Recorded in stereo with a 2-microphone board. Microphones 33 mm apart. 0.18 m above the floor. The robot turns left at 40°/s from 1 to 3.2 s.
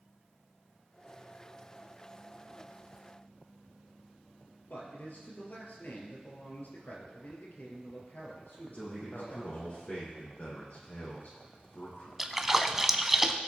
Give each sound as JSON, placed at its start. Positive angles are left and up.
{"t": 4.7, "sound": "a man speaking", "side_deg": 65, "distance_m": 4.5}
{"t": 8.7, "sound": "a man speaking", "side_deg": 55, "distance_m": 7.0}
{"t": 12.2, "sound": "a splash", "side_deg": -10, "distance_m": 0.9}